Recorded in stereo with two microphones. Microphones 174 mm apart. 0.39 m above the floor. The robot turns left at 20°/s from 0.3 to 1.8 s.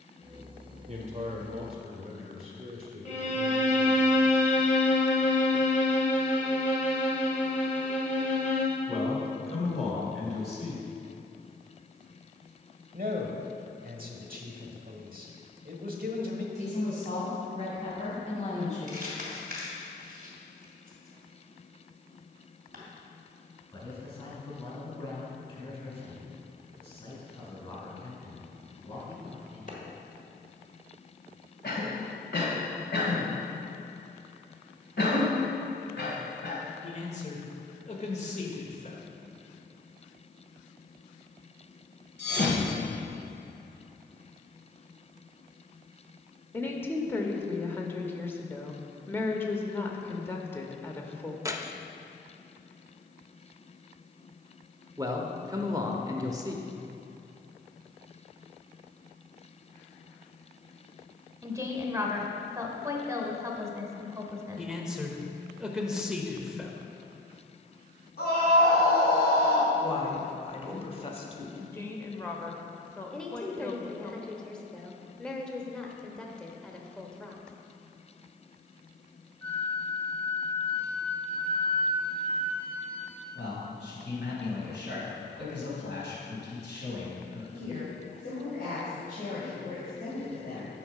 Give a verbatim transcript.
The entire monster web your spirit figures weaves in. Well, come along and you'll see. No, answered the chief of the police. It was given to me. Season with salt, red pepper, and lemon juice. But if the sight of the blood on the ground turned her to him, the sight of the robber captain walking up he answered, a conceited fellow. In eighteen thirty-three, a hundred years ago, marriage was not conducted at a full... Well, come along and you'll see. And Jane and Robert felt quite ill with helplessness and hopelessness. He answered, a conceited fellow. Oh! Why, I don't profess to. Jane and Robert felt in quite ill with helplessness. In eighteen thirty-three, a hundred years ago, marriage was not conducted at a full throttle. Well, she came at me like a shark, quick as a flash, her teeth showing. Here, someone asked if charity were extended to them.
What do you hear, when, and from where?
0.9 s a man speaking: 35° right (ahead or behind), 1.5 m; by 4.0 s 30° right (ahead or behind), 1.5 m
3.0 s a violin: 40° left (ahead or behind), 2 m
8.9 s a man speaking: 35° left (ahead or behind), 2.5 m
12.9 s a man speaking: 50° right (ahead or behind), 1.3 m
16.6 s a woman speaking: 40° left (ahead or behind), 2 m
18.9 s crumpling: 45° right (ahead or behind), 2.5 m
23.7 s a man speaking: 30° left (ahead or behind), 3 m
29.7 s a clap: 45° left (ahead or behind), 1.5 m
31.6 s a cough: 60° left (ahead or behind), 1.8 m
36.8 s a man speaking: 40° left (ahead or behind), 1.3 m
42.2 s a thud: 70° left (ahead or behind), 2.5 m
46.5 s a woman speaking: 10° left (ahead or behind), 0.9 m
51.5 s keys jangling: 15° right (ahead or behind), 0.5 m
55.0 s a man speaking: 20° right (ahead or behind), 0.8 m
61.4 s a woman speaking: 15° right (ahead or behind), 1.1 m
64.6 s a man speaking: 5° right (ahead or behind), 1.0 m
68.2 s a scream: 60° left (ahead or behind), 2.5 m
69.8 s a woman speaking: 30° left (ahead or behind), 1.5 m
71.6 s a woman speaking: 15° left (ahead or behind), 1.1 m
73.1 s a woman speaking: 5° left (ahead or behind), 1.0 m
79.4 s a flute: 10° left (ahead or behind), 0.9 m
83.3 s a man speaking: 65° left (ahead or behind), 3 m
87.5 s a woman speaking: 55° left (ahead or behind), 2.5 m